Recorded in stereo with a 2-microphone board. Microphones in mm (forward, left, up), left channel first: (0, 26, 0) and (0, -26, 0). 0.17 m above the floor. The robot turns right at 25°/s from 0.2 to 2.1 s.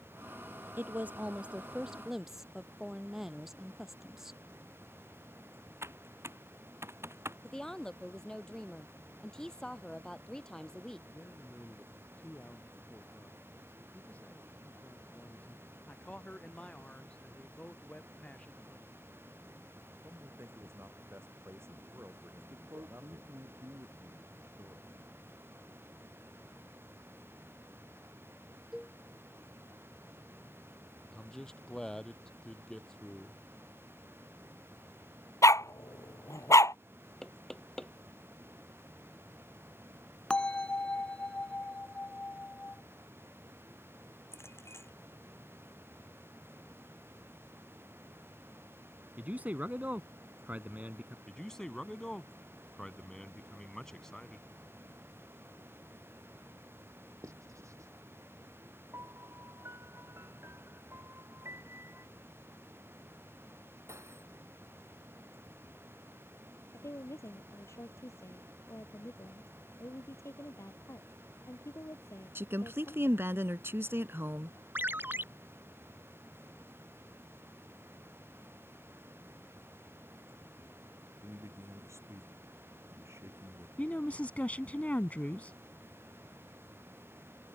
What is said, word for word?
It was almost their first glimpse of foreign manners and customs. But the onlooker was no dreamer, and he saw her about three times a week. I caught her in my arms, and we both wept passionately. One would think it was not the best place in the world for him to be grown up in. I'm just glad it did get through. Did you say Ruggedo? Cried the man becoming. Did you say Ruggedo? Cried the man, becoming much excited. If they were missing on a short Tuesday or at the Midlands, they would be taken a bad part, and people would say she completely abandoned her Tuesday at home. You know Missus Gushington Andrews?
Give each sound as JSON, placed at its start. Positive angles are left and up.
{"t": 0.8, "sound": "a woman speaking", "azimuth_deg": -40}
{"t": 5.8, "sound": "typing on a keyboard", "side_deg": -55}
{"t": 7.4, "sound": "a woman speaking", "side_deg": 10}
{"t": 11.1, "sound": "a man speaking", "side_deg": 30}
{"t": 15.9, "sound": "a man speaking", "side_deg": 20}
{"t": 20.0, "sound": "a man speaking", "side_deg": -50}
{"t": 22.5, "sound": "a man speaking", "side_deg": -80}
{"t": 28.7, "sound": "a cowbell", "side_deg": -5}
{"t": 31.1, "sound": "a man speaking", "side_deg": 10}
{"t": 35.4, "sound": "a dog barking", "side_deg": 80}
{"t": 37.2, "sound": "knocking", "side_deg": 10}
{"t": 40.3, "sound": "a bell", "side_deg": 20}
{"t": 44.3, "sound": "a clink", "side_deg": 55}
{"t": 49.2, "sound": "a man speaking", "side_deg": -30}
{"t": 51.3, "sound": "a man speaking", "side_deg": 10}
{"t": 57.2, "sound": "writing", "side_deg": -70}
{"t": 58.9, "sound": "a piano", "side_deg": -55}
{"t": 63.9, "sound": "cutlery clinking", "side_deg": -60}
{"t": 66.7, "sound": "a woman speaking", "side_deg": 70}
{"t": 72.3, "sound": "a woman speaking", "side_deg": -50}
{"t": 74.8, "sound": "a ringtone", "side_deg": -45}
{"t": 81.2, "sound": "a man speaking", "side_deg": -60}
{"t": 83.8, "sound": "a woman speaking", "side_deg": 30}